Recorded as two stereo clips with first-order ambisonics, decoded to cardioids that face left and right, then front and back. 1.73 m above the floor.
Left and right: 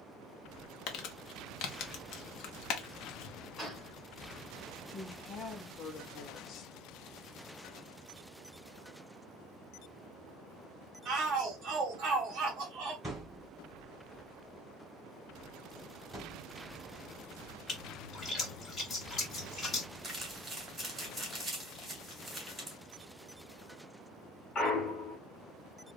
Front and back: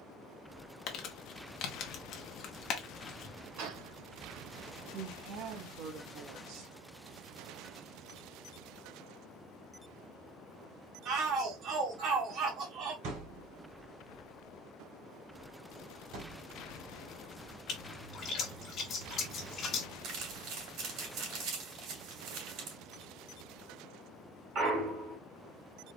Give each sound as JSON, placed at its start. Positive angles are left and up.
{"t": 0.9, "sound": "crumpling", "azimuth_deg": 50, "distance_m": 0.9}
{"t": 3.6, "sound": "a gunshot", "azimuth_deg": 175, "distance_m": 2.5}
{"t": 4.9, "sound": "a woman speaking", "azimuth_deg": 145, "distance_m": 0.7}
{"t": 11.1, "sound": "a shout", "azimuth_deg": -145, "distance_m": 1.0}
{"t": 13.0, "sound": "a thud", "azimuth_deg": -170, "distance_m": 2.5}
{"t": 17.7, "sound": "a splash", "azimuth_deg": 35, "distance_m": 1.8}
{"t": 20.0, "sound": "crumpling", "azimuth_deg": -170, "distance_m": 2.5}
{"t": 24.6, "sound": "a clunk", "azimuth_deg": 150, "distance_m": 1.6}